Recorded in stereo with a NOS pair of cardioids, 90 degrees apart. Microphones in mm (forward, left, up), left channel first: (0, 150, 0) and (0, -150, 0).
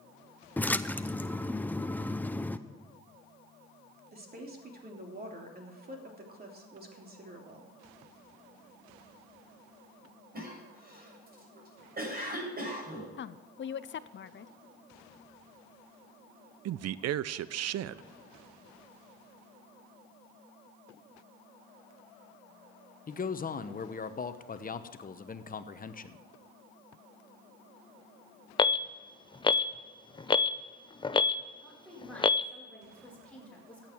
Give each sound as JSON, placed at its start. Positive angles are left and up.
{"t": 0.6, "sound": "a splash", "azimuth_deg": 5, "distance_m": 0.5}
{"t": 4.1, "sound": "a woman speaking", "azimuth_deg": -35, "distance_m": 3.0}
{"t": 10.3, "sound": "a cough", "azimuth_deg": -35, "distance_m": 7.5}
{"t": 13.2, "sound": "a woman speaking", "azimuth_deg": 45, "distance_m": 0.6}
{"t": 16.6, "sound": "a man speaking", "azimuth_deg": -65, "distance_m": 0.6}
{"t": 23.1, "sound": "a man speaking", "azimuth_deg": 30, "distance_m": 1.0}
{"t": 28.6, "sound": "an alarm", "azimuth_deg": 20, "distance_m": 0.7}
{"t": 31.6, "sound": "a woman speaking", "azimuth_deg": 5, "distance_m": 5.5}